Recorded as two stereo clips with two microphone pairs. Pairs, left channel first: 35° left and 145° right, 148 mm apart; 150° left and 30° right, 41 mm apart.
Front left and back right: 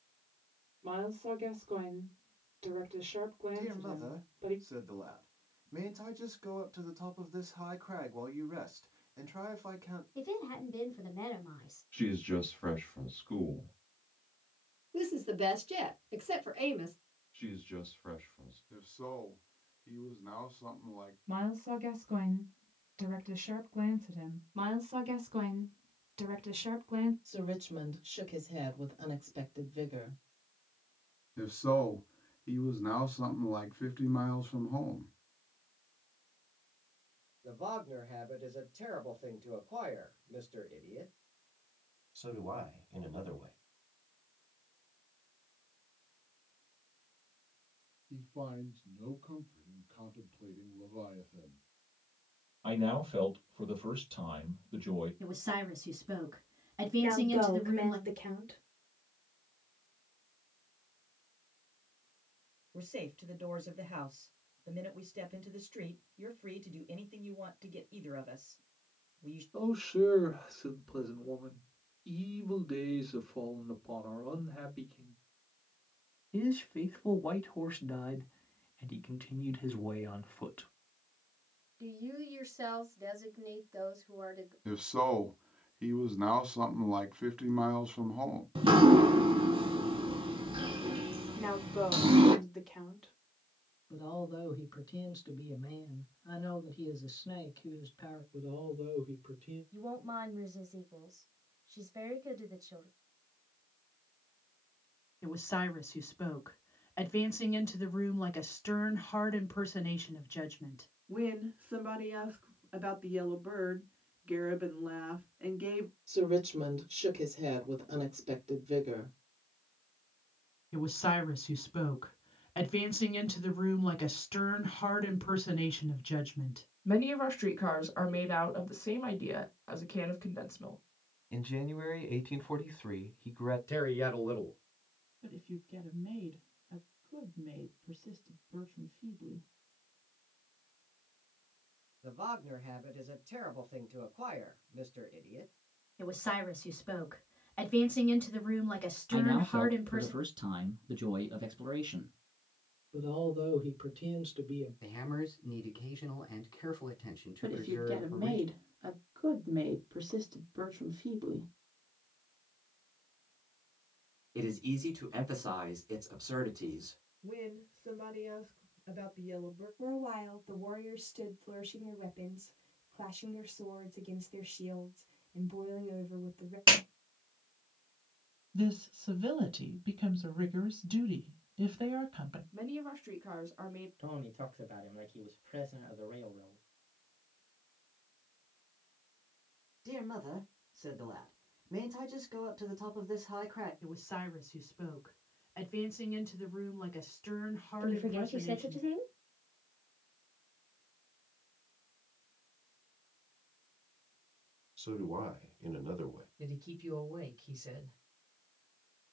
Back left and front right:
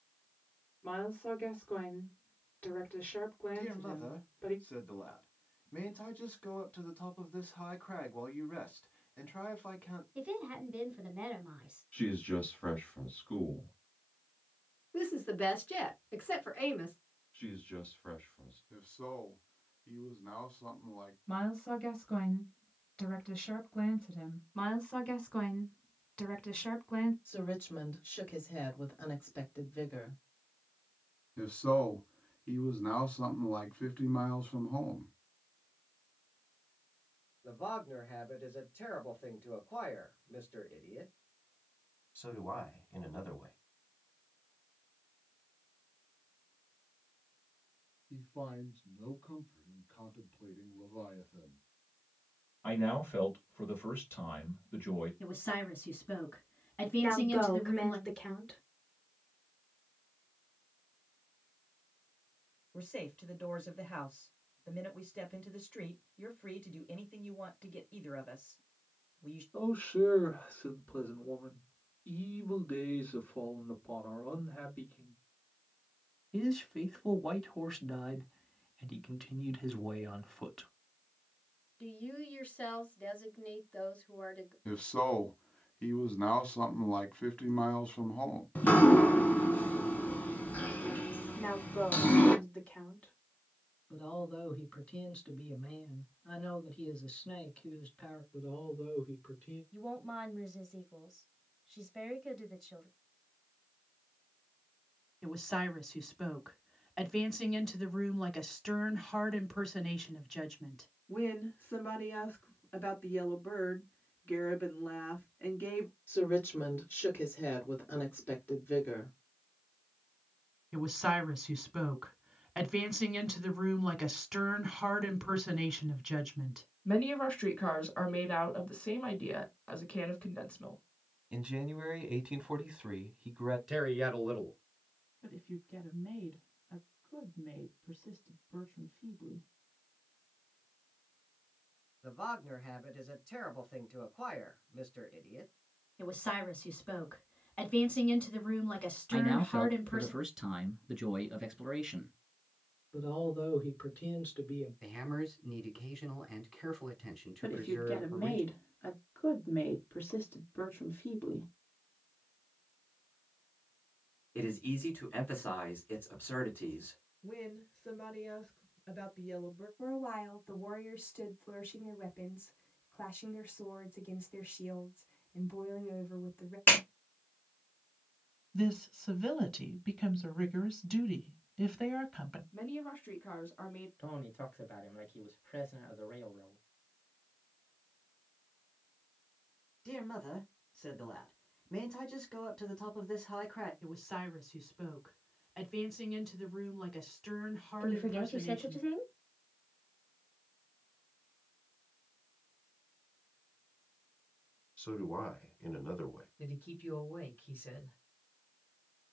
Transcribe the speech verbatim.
Miles saw Gascoigne direct a sharp glance Dear at mother, him, but he... said the lad, mayn't I just go up to the top of this high crag while you rest, and try if I can't... If it hadn't been for the meadow mice... She is just fresh from school. This is the best yet, except for Amos. She is just fresh from school. If so, he was now something like... Miles saw Gascoigne direct a sharp glance at him. Miles saw Gascoigne direct a sharp glance... Sir Richmond shook his head with unexpected vigor. If so, he was now something like fifty miles from home. The Wagner habit is a terrible thing to acquire, Mister Idiot. So do I, in another way. He finds no comfort in contemplating Leviathan. I now felt, for the first time, the joy... It was Cyrus who spoke, advancing now into go, the room like the Count. We're safe to the doors of the house. The minute we step into the street, you're free to do anything you want to get either of us. Will you... Oh, sure, said the pleasant woman. Evil days have fallen upon our unhappy king. His faithful white horse died, and he continued his way on foot. Do you yourselves designate those who are to... If so, he was now something like fifty miles from home. Now go, said the Count. But although he pretends to be a man, I know that he is a snake who is powerful. But although he pretends... You won't mind Missus Eagles. She's very good to the children. It was Cyrus who spoke, advancing into the room like a stern, hard impersonation of judgment. When somebody asked about the yellow bird, Garabin laughed and gave... Sir Richmond shook his head with unexpected vigor. It was Cyrus who spoke, advancing into the room like a stern, hard impersonation of judgment. Many of our streetcars are made out of the same idea as a can of condensed milk. In January eighteen forty-three, he gret... Tarry yet a little. But if you get a maid, a good maid, persisted Bertram feebly. The Wagner habit is a terrible thing to acquire, Mister Idiot. It was Cyrus who spoke, advancing into the room like a stern, I now hard felt, for the first time, the joy of exploration. But although he pretends to be a... The hammers need occasional and careful attention to but preserve... But if you get a maid, a good maid, persisted Bertram feebly. It is easy to emphasize its absurdities. When somebody asked about the yellow bird... For a while, the warriors stood flourishing their weapons, clashing their swords against their shields, and boiling over with the red... This civility becomes a rigorous duty if they are accompanied. Many of our streetcars are made... Tony talks about him like he was president of the railroad. Dear mother, said the lad, mayn't I just go up to the top of this high crag? It was Cyrus who spoke, advancing into the room like a stern, hard impersonation. Did you forget you said such a thing? So do I, in another way. Did he keep you awake, he said.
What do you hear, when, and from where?
0.8 s a woman speaking: 175° left, 3 m
3.5 s a man speaking: 160° left, 1.6 m
10.2 s a woman speaking: 5° right, 1.4 m
11.9 s a man speaking: 105° left, 2 m
14.9 s a woman speaking: straight behind, 2 m
17.3 s a man speaking: 110° left, 2 m
18.7 s a man speaking: 100° left, 1.7 m
21.3 s a woman speaking: 155° right, 2.5 m
24.6 s a woman speaking: 160° right, 1.5 m
27.2 s a woman speaking: straight behind, 3.5 m
31.4 s a man speaking: 100° left, 2.5 m
37.4 s a man speaking: 170° left, 3 m
42.1 s a man speaking: 175° left, 3.5 m
48.1 s a man speaking: 175° right, 3 m
52.6 s a man speaking: 165° left, 3 m
55.2 s a woman speaking: 150° left, 2.5 m
57.0 s a woman speaking: 145° right, 2.5 m
62.7 s a man speaking: 165° right, 3 m
69.5 s a man speaking: 120° left, 2 m
76.3 s a man speaking: 80° left, 1.0 m
81.8 s a woman speaking: 165° left, 1.2 m
84.7 s a man speaking: 135° left, 1.1 m
88.5 s dripping: 175° left, 0.9 m
91.4 s a woman speaking: 125° left, 1.5 m
93.9 s a man speaking: 90° left, 1.9 m
98.3 s a man speaking: straight behind, 3 m
99.7 s a woman speaking: 135° right, 1.4 m
105.2 s a woman speaking: 70° left, 1.1 m
111.1 s a woman speaking: 135° left, 2 m
116.1 s a woman speaking: 175° left, 3 m
120.7 s a woman speaking: 45° left, 1.3 m
126.8 s a woman speaking: 100° left, 1.7 m
131.3 s a man speaking: 25° right, 1.2 m
133.7 s a man speaking: 45° left, 1.5 m
135.2 s a woman speaking: 175° right, 3 m
142.0 s a man speaking: 150° right, 1.5 m
146.0 s a woman speaking: 105° left, 2 m
149.1 s a man speaking: 115° right, 1.5 m
152.9 s a man speaking: straight behind, 3 m
154.8 s a man speaking: 65° left, 1.4 m
157.4 s a woman speaking: 155° left, 2.5 m
164.3 s a man speaking: 155° left, 2.5 m
167.2 s a woman speaking: 140° right, 3 m
169.8 s a woman speaking: straight behind, 3.5 m
176.7 s a clap: 165° left, 2.0 m
178.5 s a woman speaking: 140° right, 1.5 m
182.5 s a woman speaking: 155° left, 1.3 m
184.0 s a man speaking: 175° right, 3 m
189.8 s a man speaking: 165° right, 1.3 m
193.8 s a woman speaking: 70° left, 1.5 m
197.8 s a woman speaking: 165° right, 2.5 m
204.8 s a man speaking: 165° right, 1.8 m
206.4 s a man speaking: 160° left, 2.5 m